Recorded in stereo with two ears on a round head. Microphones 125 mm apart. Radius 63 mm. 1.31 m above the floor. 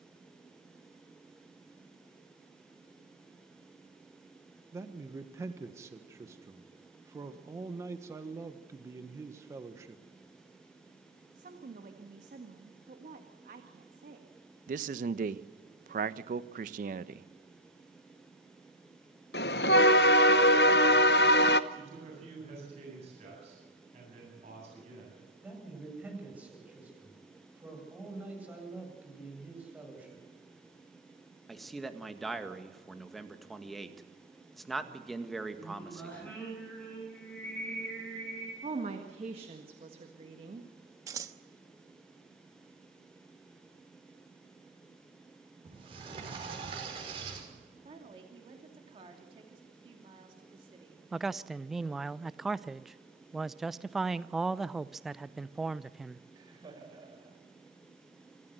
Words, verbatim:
That me repenteth, said Tristram, for of all knights I love to be in his fellowship. Something awakened me suddenly, but what, I can't say. This is indeed practical Christianity. She took a few hesitating steps, and then paused again. That me repenteth, said Tristram, for of all knights I love to be in his fellowship. I see that my diary for November twenty-eighth does not begin very promising. Oh, my patience, was her greeting. Finally, he rented a car to take us a few miles to the city. Augustine, meanwhile, at Carthage, was justifying all the hopes that had been formed of him.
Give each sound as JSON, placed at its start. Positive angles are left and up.
{"t": 4.7, "sound": "a man speaking", "side_deg": -20, "distance_m": 1.3}
{"t": 11.3, "sound": "a woman speaking", "side_deg": -55, "distance_m": 1.6}
{"t": 14.7, "sound": "a man speaking", "side_deg": -60, "distance_m": 0.8}
{"t": 19.3, "sound": "a bell", "side_deg": 85, "distance_m": 0.9}
{"t": 21.7, "sound": "a man speaking", "side_deg": -45, "distance_m": 8.5}
{"t": 25.4, "sound": "a man speaking", "side_deg": -10, "distance_m": 7.0}
{"t": 31.5, "sound": "a man speaking", "side_deg": 0, "distance_m": 1.7}
{"t": 35.6, "sound": "singing", "side_deg": 10, "distance_m": 7.0}
{"t": 38.6, "sound": "a woman speaking", "side_deg": -40, "distance_m": 1.7}
{"t": 41.1, "sound": "scissors", "side_deg": -25, "distance_m": 1.0}
{"t": 45.6, "sound": "a sliding door", "side_deg": -40, "distance_m": 5.0}
{"t": 47.8, "sound": "a woman speaking", "side_deg": -35, "distance_m": 3.0}
{"t": 51.1, "sound": "a man speaking", "side_deg": 0, "distance_m": 0.5}
{"t": 56.4, "sound": "laughter", "side_deg": -30, "distance_m": 5.0}